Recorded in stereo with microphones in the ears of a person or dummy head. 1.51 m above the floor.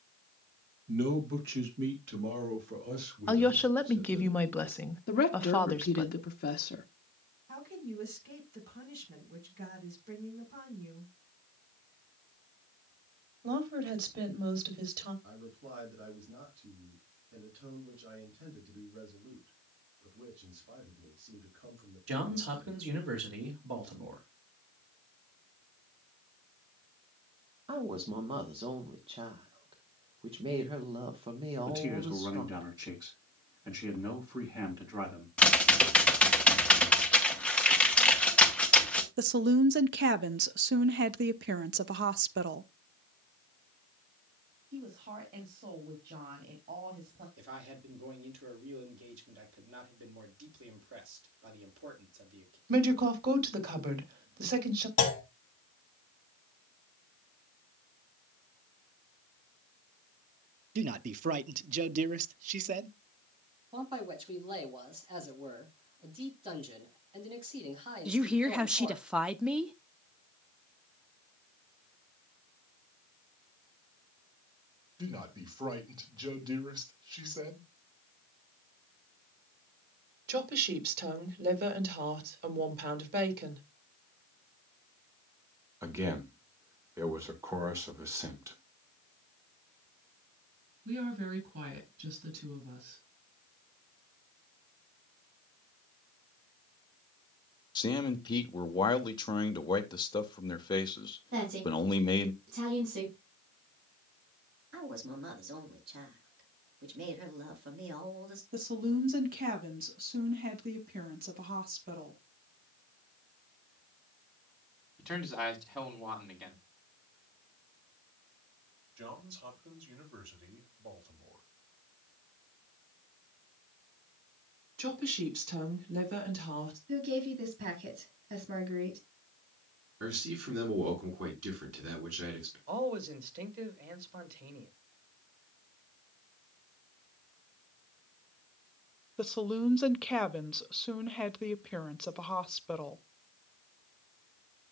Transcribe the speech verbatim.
No butcher's meat tomorrow for us, widow, Alyosha, let me give the... you my blessing. The rector, repeated blood. the professor. How can you escape the punishment which God is bringing upon you? Lawford had spent most of his time. I replied that I was not to you in a tone which I intended to be resolute, but which, in spite of me, seemed to come from the... Johns Hopkins University, Baltimore. I was my mother's only child, which made her love for me all the tears were running down her cheeks, and she had no free hand to dry them. The saloons and cabins soon had the appearance of a hospital. He was heart and soul with John in all his... If I had been going into a real engagement, I could not have been more deeply impressed by the importance of the occasion. Major Koff, go to the cupboard. The second shop... Do not be frightened, Joe dearest, she said. The point by which we lay was, as it were, a deep dungeon and an exceeding high... Did you hear how she defied me? Do not be frightened, Joe dearest, she said. Chop a sheep's tongue, liver and heart, and one pound of bacon. Again, there was a chorus of assent. We are very quiet, just the two of us. Sam and Pete were wildly trying to wipe the stuff from their faces, thirty. But only made... Italian soup. I was my mother's only child, which made her love for me all the... The saloons and cabins soon had the appearance of a hospital. He turned his eyes to Helen Wotton again. Johns Hopkins University, Baltimore. Chop a sheep's tongue, liver and heart. Who gave you this packet? asked Marguerite. I received from them a welcome quite different to that which I had expected. All was instinctive and spontaneous. The saloons and cabins soon had the appearance of a hospital.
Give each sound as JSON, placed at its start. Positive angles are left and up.
{"t": 0.9, "sound": "a man speaking", "side_deg": -50, "distance_m": 1.8}
{"t": 3.3, "sound": "a woman speaking", "side_deg": 15, "distance_m": 0.9}
{"t": 5.1, "sound": "a woman speaking", "side_deg": 55, "distance_m": 0.9}
{"t": 7.5, "sound": "a woman speaking", "side_deg": -55, "distance_m": 4.5}
{"t": 13.4, "sound": "a woman speaking", "side_deg": -60, "distance_m": 3.0}
{"t": 15.2, "sound": "a man speaking", "side_deg": -85, "distance_m": 6.0}
{"t": 22.1, "sound": "a man speaking", "side_deg": -75, "distance_m": 2.5}
{"t": 27.7, "sound": "a woman speaking", "side_deg": -25, "distance_m": 1.1}
{"t": 31.6, "sound": "a man speaking", "side_deg": -20, "distance_m": 4.5}
{"t": 35.4, "sound": "typing on a keyboard", "side_deg": 10, "distance_m": 1.0}
{"t": 39.2, "sound": "a woman speaking", "side_deg": -55, "distance_m": 0.7}
{"t": 44.7, "sound": "a woman speaking", "side_deg": -60, "distance_m": 3.0}
{"t": 47.4, "sound": "a man speaking", "side_deg": -85, "distance_m": 6.5}
{"t": 52.7, "sound": "a woman speaking", "side_deg": -60, "distance_m": 2.5}
{"t": 55.0, "sound": "a clunk", "side_deg": 45, "distance_m": 1.4}
{"t": 60.8, "sound": "a man speaking", "side_deg": -45, "distance_m": 0.6}
{"t": 63.7, "sound": "a man speaking", "side_deg": -25, "distance_m": 3.0}
{"t": 68.0, "sound": "a woman speaking", "side_deg": -5, "distance_m": 0.6}
{"t": 75.0, "sound": "a man speaking", "side_deg": -25, "distance_m": 2.5}
{"t": 80.3, "sound": "a woman speaking", "side_deg": -60, "distance_m": 2.0}
{"t": 85.8, "sound": "a man speaking", "side_deg": -10, "distance_m": 1.5}
{"t": 90.8, "sound": "a woman speaking", "side_deg": -60, "distance_m": 7.0}
{"t": 97.8, "sound": "a man speaking", "side_deg": 25, "distance_m": 1.2}
{"t": 101.3, "sound": "a woman speaking", "side_deg": -75, "distance_m": 5.0}
{"t": 104.7, "sound": "a woman speaking", "side_deg": -80, "distance_m": 7.0}
{"t": 108.5, "sound": "a woman speaking", "side_deg": -45, "distance_m": 2.5}
{"t": 115.0, "sound": "a man speaking", "side_deg": 0, "distance_m": 3.5}
{"t": 119.0, "sound": "a man speaking", "side_deg": -80, "distance_m": 8.5}
{"t": 124.8, "sound": "a woman speaking", "side_deg": -65, "distance_m": 5.0}
{"t": 126.9, "sound": "a woman speaking", "side_deg": -60, "distance_m": 4.5}
{"t": 130.0, "sound": "a man speaking", "side_deg": -90, "distance_m": 4.5}
{"t": 132.7, "sound": "a man speaking", "side_deg": -55, "distance_m": 1.7}
{"t": 139.2, "sound": "a woman speaking", "side_deg": 0, "distance_m": 0.6}